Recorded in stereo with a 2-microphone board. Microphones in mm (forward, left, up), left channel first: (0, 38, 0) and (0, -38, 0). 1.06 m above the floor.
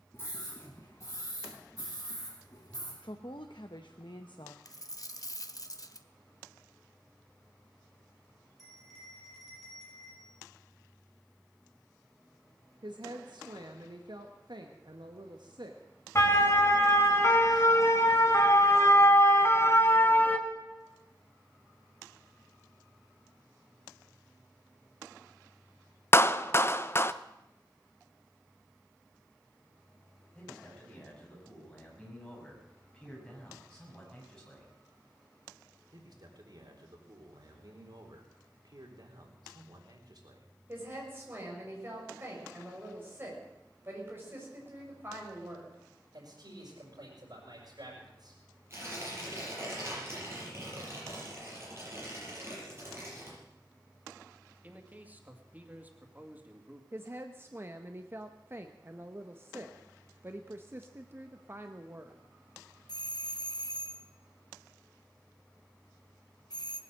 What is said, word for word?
Chop all the cabbage from the inside. His head swam and he felt faint and a little sick. They stepped to the edge of the pool and, leaning over, peered down somewhat anxiously. He stepped to the edge of the pool and, leaning over, peered down somewhat anxiously. His head swam and he felt faint and a little sick, but he persisted through the final word. Hence tedious complaints about my extravagance. In the case of Peter's proposed improvement, his head swam and he felt faint and a little sick, but he persisted through the final word.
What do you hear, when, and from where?
0.1 s a scream: 30° left (ahead or behind), 1.6 m; by 2.9 s 55° left (ahead or behind), 3 m
3.0 s a woman speaking: 80° left, 0.9 m
4.7 s a dropped coin: 50° left (ahead or behind), 0.8 m
8.6 s a bell: 5° left (ahead or behind), 7 m
12.8 s a woman speaking: 75° right (ahead or behind), 1.5 m
16.1 s a siren: 35° left (ahead or behind), 2.5 m; by 20.4 s 20° left (ahead or behind), 1.0 m
26.1 s a clap: 30° left (ahead or behind), 0.5 m
30.4 s a man speaking: 10° left (ahead or behind), 6.5 m
35.9 s a man speaking: 60° right (ahead or behind), 3.5 m
40.7 s a woman speaking: 30° right (ahead or behind), 6 m
46.1 s a man speaking: 60° right (ahead or behind), 5 m
48.7 s tearing paper: 35° right (ahead or behind), 7 m
54.6 s a man speaking: 25° right (ahead or behind), 2.5 m
56.9 s a woman speaking: 30° right (ahead or behind), 0.9 m
62.9 s a doorbell: 65° left (ahead or behind), 1.3 m